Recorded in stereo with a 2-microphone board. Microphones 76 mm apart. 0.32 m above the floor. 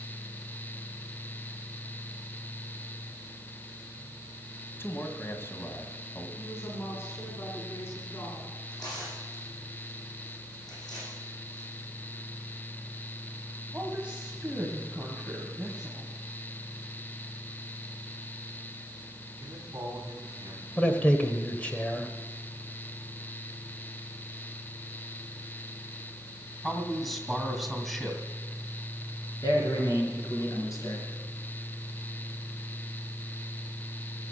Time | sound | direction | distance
4.8 | a man speaking | 35° left (ahead or behind) | 1.7 m
6.4 | a woman speaking | 35° left (ahead or behind) | 3 m
8.7 | tearing paper | 50° left (ahead or behind) | 8 m
13.7 | a woman speaking | 15° right (ahead or behind) | 1.6 m
19.4 | a man speaking | 45° right (ahead or behind) | 3 m
20.8 | a man speaking | 15° left (ahead or behind) | 1.4 m
26.6 | a man speaking | 5° left (ahead or behind) | 2 m
29.4 | a man speaking | 50° left (ahead or behind) | 5 m